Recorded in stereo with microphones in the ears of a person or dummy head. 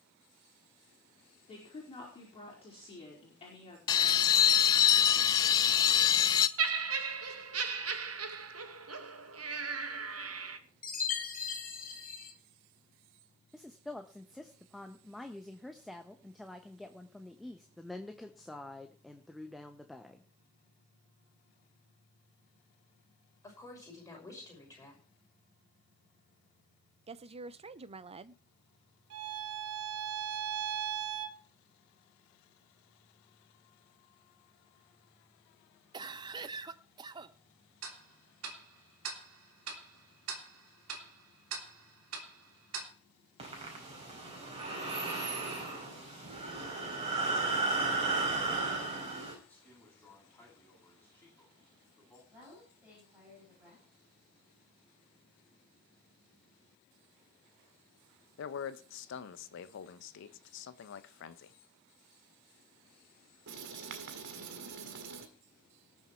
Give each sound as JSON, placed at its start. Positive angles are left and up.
{"t": 1.5, "sound": "a woman speaking", "side_deg": 30, "distance_m": 4.5}
{"t": 3.9, "sound": "a bell", "side_deg": 20, "distance_m": 0.6}
{"t": 6.6, "sound": "laughter", "side_deg": -80, "distance_m": 2.0}
{"t": 10.8, "sound": "a chime", "side_deg": 45, "distance_m": 1.7}
{"t": 13.5, "sound": "a woman speaking", "side_deg": 0, "distance_m": 0.9}
{"t": 17.8, "sound": "a woman speaking", "side_deg": 0, "distance_m": 1.0}
{"t": 23.4, "sound": "a woman speaking", "side_deg": 20, "distance_m": 6.0}
{"t": 27.1, "sound": "a woman speaking", "side_deg": -30, "distance_m": 0.7}
{"t": 29.1, "sound": "a violin", "side_deg": -75, "distance_m": 1.1}
{"t": 35.9, "sound": "a cough", "side_deg": -25, "distance_m": 0.9}
{"t": 37.8, "sound": "ticking", "side_deg": -85, "distance_m": 3.0}
{"t": 43.4, "sound": "breathing", "side_deg": -30, "distance_m": 4.5}
{"t": 49.5, "sound": "a man speaking", "side_deg": 10, "distance_m": 8.5}
{"t": 52.3, "sound": "a woman speaking", "side_deg": -10, "distance_m": 7.5}
{"t": 58.4, "sound": "a man speaking", "side_deg": 70, "distance_m": 1.1}
{"t": 63.5, "sound": "writing", "side_deg": -60, "distance_m": 1.7}